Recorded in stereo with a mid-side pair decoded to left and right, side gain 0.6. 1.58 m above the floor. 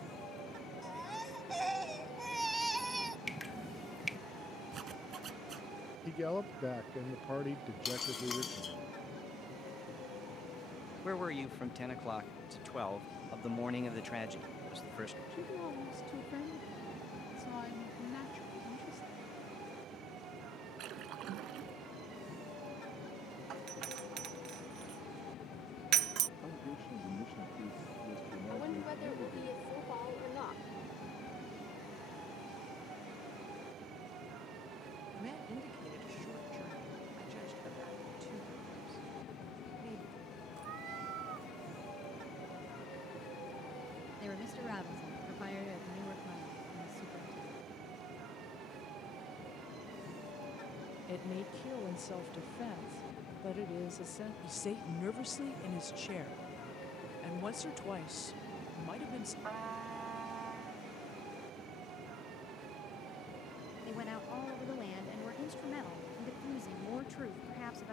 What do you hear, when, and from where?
0.8 s a baby crying: 10° right
3.3 s dripping: straight ahead
4.7 s a zipper: 45° right
6.0 s a man speaking: 10° left
7.8 s breaking glass: 30° left
11.0 s a man speaking: 20° left
15.3 s a woman speaking: 45° left
20.8 s a splash: 60° right
23.5 s a doorbell: 55° right
26.4 s a man speaking: 30° left
28.5 s a woman speaking: 65° left
35.1 s a woman speaking: 25° right
40.6 s a cat meowing: 65° right
44.2 s a woman speaking: 10° left
51.1 s a woman speaking: 40° left
54.4 s a woman speaking: 35° left
59.4 s a trumpet: 35° right
63.9 s a woman speaking: 40° left